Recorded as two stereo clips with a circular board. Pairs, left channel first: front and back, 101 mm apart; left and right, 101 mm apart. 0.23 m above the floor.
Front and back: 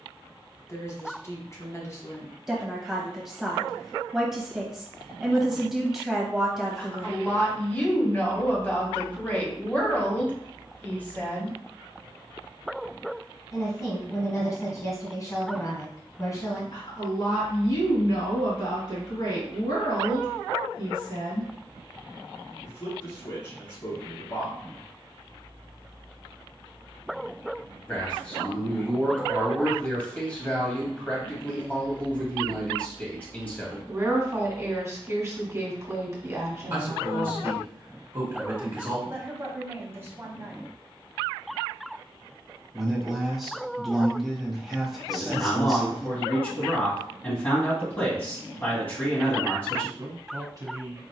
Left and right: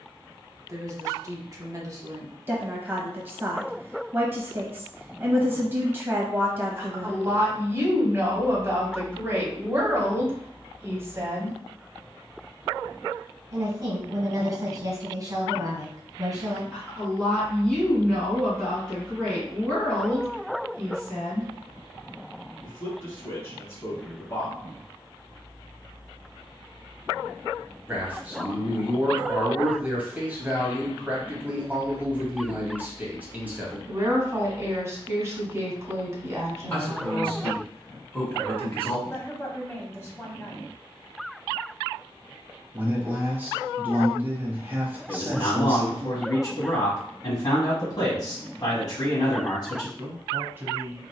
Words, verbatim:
There is this deep, tremendous wind. Stepan Arkadiyevitch sighed, wiped his face, and with a subdued tread walked out of the room. A lot you know about the great world, he said. And I think when the weather such yesterday shall arrive, where shall I? A lot you know about the great world, he said. He flipped the switch and spoke into the box. Crafts in New York are worth their face value practically all over the United States in seven. Rarefied air scarcely gave play to the action. I suppose we hope everything is all. Let her but remain this one night. When at last, blinded and half senseless, it was not long before he reached the rock and found out the place by the tree and other marks which talk to me.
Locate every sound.
0.7 s a woman speaking: 50° right, 1.4 m
2.5 s a woman speaking: 105° right, 0.9 m
6.8 s a woman speaking: 55° right, 1.5 m
13.5 s a woman speaking: 50° right, 1.6 m
16.7 s a woman speaking: 10° left, 2.5 m
22.6 s a man speaking: 30° left, 2.5 m
27.9 s a man speaking: 50° right, 1.6 m
33.9 s a woman speaking: 135° right, 1.4 m
36.7 s a man speaking: 135° left, 1.7 m
39.1 s a woman speaking: 135° left, 1.3 m
42.7 s a man speaking: 95° right, 1.3 m
45.1 s a man speaking: 60° left, 1.4 m
50.0 s a man speaking: 150° right, 1.4 m